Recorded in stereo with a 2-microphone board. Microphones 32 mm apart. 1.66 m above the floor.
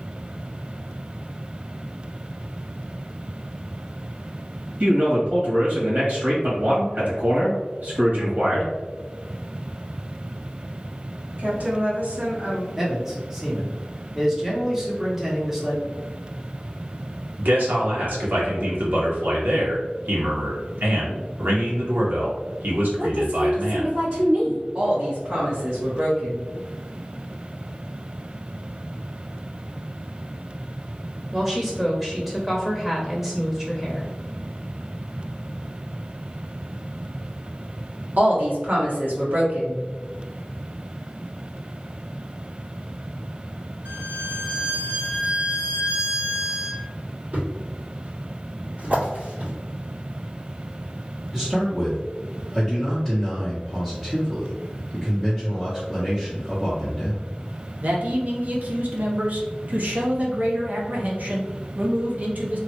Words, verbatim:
Do you know the poulterers in the next street but one, at the corner? Scrooge inquired. Captain Levison, um... Evans, seaman, is generally superintending the sled. Guess I'll ask if I can leave the butterfly there, he murmured, and, ringing the doorbell, he was greeted by a man. What does it signify to me? All these promises were broken. While she spoke, she took off her hat and smoothed her hair. All these promises were broken. To start with, I do not deny positively the conventional explanation of up and down. That evening, the accused members, to show the greater apprehension, were moved into the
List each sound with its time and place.
4.8 s a man speaking: 60° right (ahead or behind), 1.6 m
11.4 s a woman speaking: 85° right, 1.9 m
12.8 s a man speaking: 15° right (ahead or behind), 1.0 m
17.4 s a man speaking: 85° right, 1.2 m
23.0 s a woman speaking: 70° right (ahead or behind), 1.4 m
24.8 s a woman speaking: 45° right (ahead or behind), 1.0 m
31.3 s a woman speaking: 10° right (ahead or behind), 0.6 m
38.2 s a woman speaking: 65° right (ahead or behind), 1.8 m
43.9 s a violin: 55° right (ahead or behind), 1.5 m
47.3 s a thud: 60° right (ahead or behind), 2.0 m
51.3 s a man speaking: 15° right (ahead or behind), 0.9 m
57.8 s a man speaking: 55° right (ahead or behind), 0.7 m